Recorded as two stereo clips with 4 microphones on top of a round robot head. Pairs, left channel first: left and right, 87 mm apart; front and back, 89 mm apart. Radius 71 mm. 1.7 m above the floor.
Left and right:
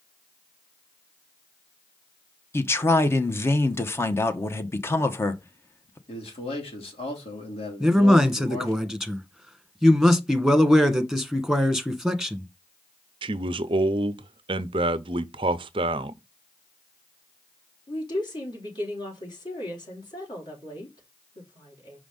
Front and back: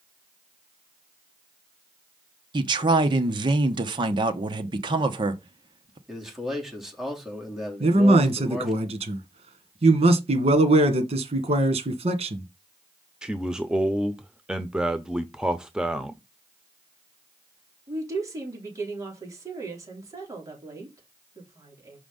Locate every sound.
2.5 s a man speaking: 150° left, 1.0 m
6.1 s a man speaking: 90° left, 3 m
7.8 s a man speaking: straight behind, 1.6 m
13.2 s a man speaking: 95° right, 0.6 m
17.9 s a woman speaking: 125° left, 3.5 m